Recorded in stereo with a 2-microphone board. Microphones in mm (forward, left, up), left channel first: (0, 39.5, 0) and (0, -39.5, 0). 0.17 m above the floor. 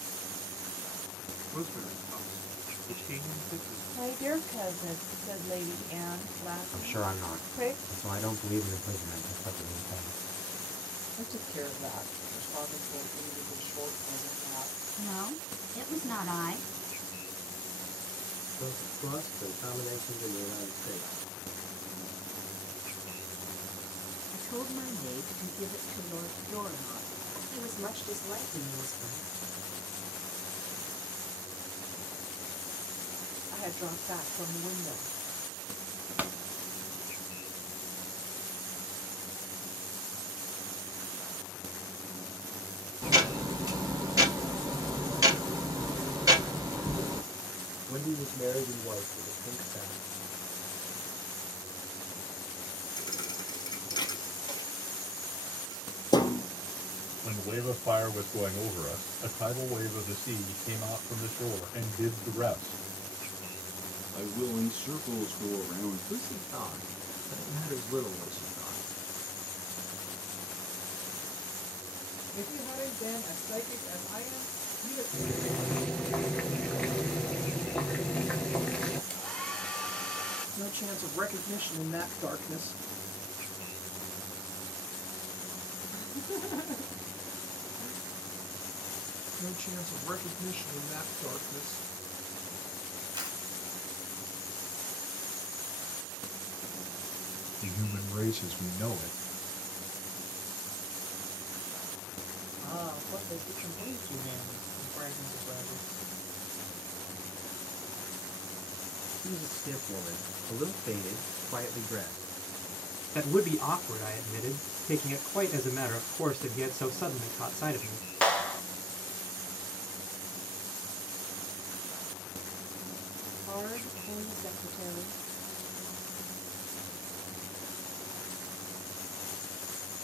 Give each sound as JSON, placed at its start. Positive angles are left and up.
{"t": 1.5, "sound": "a man speaking", "side_deg": -20, "distance_m": 1.6}
{"t": 4.0, "sound": "a woman speaking", "side_deg": -35, "distance_m": 3.0}
{"t": 6.7, "sound": "a man speaking", "side_deg": 15, "distance_m": 1.7}
{"t": 11.2, "sound": "a woman speaking", "side_deg": -60, "distance_m": 3.0}
{"t": 15.0, "sound": "a woman speaking", "side_deg": 5, "distance_m": 1.8}
{"t": 18.6, "sound": "a man speaking", "side_deg": 45, "distance_m": 1.5}
{"t": 24.3, "sound": "a woman speaking", "side_deg": -5, "distance_m": 1.2}
{"t": 27.5, "sound": "a woman speaking", "side_deg": 0, "distance_m": 3.0}
{"t": 33.5, "sound": "a woman speaking", "side_deg": -65, "distance_m": 3.5}
{"t": 36.2, "sound": "a pop", "side_deg": -20, "distance_m": 1.3}
{"t": 43.0, "sound": "ticking", "side_deg": -50, "distance_m": 2.0}
{"t": 47.9, "sound": "a man speaking", "side_deg": -20, "distance_m": 1.8}
{"t": 53.0, "sound": "a thud", "side_deg": 65, "distance_m": 0.9}
{"t": 57.2, "sound": "a man speaking", "side_deg": -50, "distance_m": 3.0}
{"t": 64.2, "sound": "a man speaking", "side_deg": -15, "distance_m": 1.5}
{"t": 66.1, "sound": "a man speaking", "side_deg": -15, "distance_m": 1.8}
{"t": 72.3, "sound": "a woman speaking", "side_deg": 35, "distance_m": 1.7}
{"t": 75.1, "sound": "boiling", "side_deg": 10, "distance_m": 1.1}
{"t": 79.1, "sound": "a hair dryer", "side_deg": 10, "distance_m": 1.0}
{"t": 80.6, "sound": "a woman speaking", "side_deg": -25, "distance_m": 2.0}
{"t": 85.9, "sound": "laughter", "side_deg": 55, "distance_m": 2.5}
{"t": 89.4, "sound": "a woman speaking", "side_deg": 10, "distance_m": 1.4}
{"t": 93.1, "sound": "a camera shutter", "side_deg": -65, "distance_m": 2.0}
{"t": 97.6, "sound": "a man speaking", "side_deg": -10, "distance_m": 1.3}
{"t": 102.6, "sound": "a man speaking", "side_deg": -65, "distance_m": 3.5}
{"t": 109.2, "sound": "a man speaking", "side_deg": -10, "distance_m": 2.0}
{"t": 113.2, "sound": "a man speaking", "side_deg": 15, "distance_m": 1.2}
{"t": 118.2, "sound": "a clap", "side_deg": 15, "distance_m": 1.5}
{"t": 123.4, "sound": "a woman speaking", "side_deg": 10, "distance_m": 2.5}